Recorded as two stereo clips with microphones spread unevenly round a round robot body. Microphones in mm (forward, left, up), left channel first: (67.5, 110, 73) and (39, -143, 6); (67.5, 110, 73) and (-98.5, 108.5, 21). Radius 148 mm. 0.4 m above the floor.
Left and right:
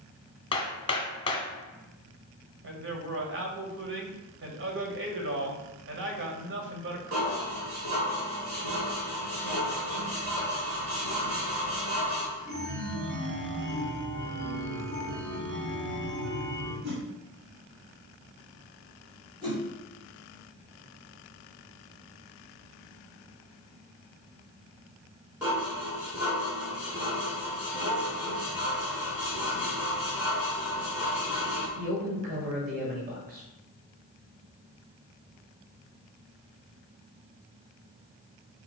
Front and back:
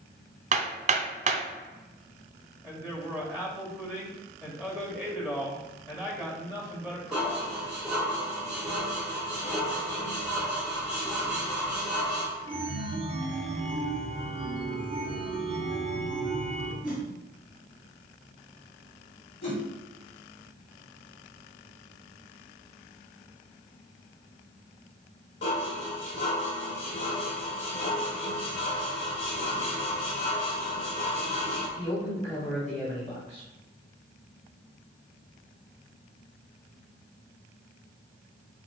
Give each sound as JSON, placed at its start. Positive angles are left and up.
{"t": 0.5, "sound": "hammering", "azimuth_deg": 160, "distance_m": 1.0}
{"t": 2.6, "sound": "a man speaking", "azimuth_deg": -80, "distance_m": 1.6}
{"t": 7.1, "sound": "dishes clattering", "azimuth_deg": -80, "distance_m": 2.5}
{"t": 12.5, "sound": "a chime", "azimuth_deg": -135, "distance_m": 1.8}
{"t": 16.8, "sound": "a whoosh", "azimuth_deg": -75, "distance_m": 1.9}
{"t": 19.4, "sound": "a whoosh", "azimuth_deg": -30, "distance_m": 2.5}
{"t": 25.4, "sound": "dishes clattering", "azimuth_deg": -15, "distance_m": 2.5}
{"t": 31.8, "sound": "a man speaking", "azimuth_deg": -70, "distance_m": 2.0}